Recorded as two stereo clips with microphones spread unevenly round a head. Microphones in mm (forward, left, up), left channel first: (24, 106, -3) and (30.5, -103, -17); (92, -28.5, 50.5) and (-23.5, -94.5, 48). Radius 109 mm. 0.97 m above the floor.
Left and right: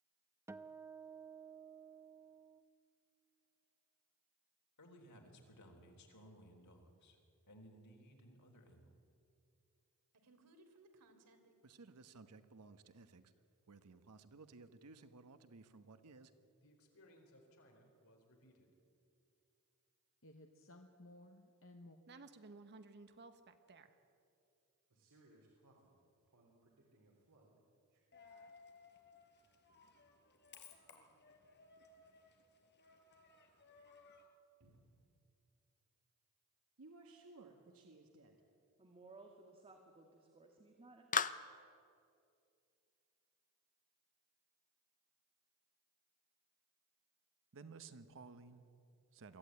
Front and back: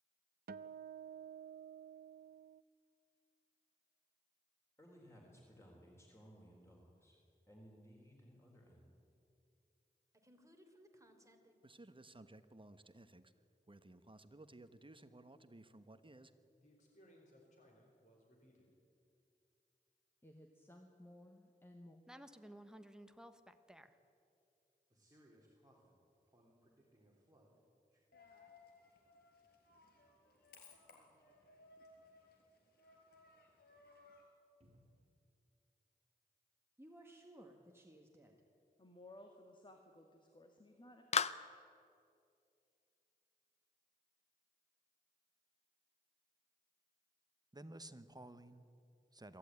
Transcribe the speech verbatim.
Early habits predominate strongly in dogs, and indeed in other animals. I concluded from the content that pursuit of this subject belongs to ethics, where the impossibility of deducing what ought to be from what is. The experience of China was repeated. It had sunk more and more. That must have been one hundred twelfth back there. A serious prophet, upon predicting a flood. You are sure that she is dead? A moral philosophical discourse need not... Then listen, Pauline, said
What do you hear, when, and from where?
0.5 s a guitar: 165° right, 0.5 m
4.8 s a man speaking: 105° left, 3.5 m
10.1 s a woman speaking: 85° right, 3 m
11.6 s a man speaking: 100° right, 1.2 m
16.6 s a man speaking: 75° left, 4.5 m
20.2 s a woman speaking: 100° left, 1.1 m
22.1 s a woman speaking: 65° right, 1.4 m
24.9 s a man speaking: 85° right, 3.5 m
28.1 s a dropped coin: 60° left, 2.5 m
34.6 s a cupboard door: 105° right, 3.5 m
36.8 s a woman speaking: 80° right, 1.8 m
38.8 s a woman speaking: 25° right, 2.0 m
41.1 s a clap: 45° left, 0.6 m
47.5 s a man speaking: 95° right, 1.1 m